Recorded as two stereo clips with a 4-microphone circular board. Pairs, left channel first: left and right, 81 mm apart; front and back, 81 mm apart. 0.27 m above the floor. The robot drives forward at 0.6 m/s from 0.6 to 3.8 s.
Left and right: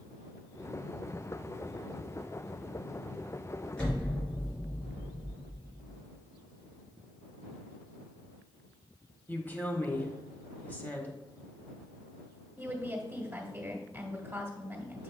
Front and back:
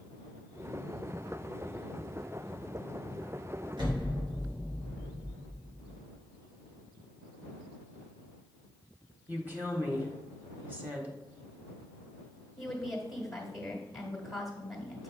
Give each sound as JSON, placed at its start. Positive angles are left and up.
{"t": 3.8, "sound": "an explosion", "azimuth_deg": 165, "distance_m": 3.5}
{"t": 9.3, "sound": "a woman speaking", "azimuth_deg": 140, "distance_m": 1.2}
{"t": 12.6, "sound": "a woman speaking", "azimuth_deg": -90, "distance_m": 1.5}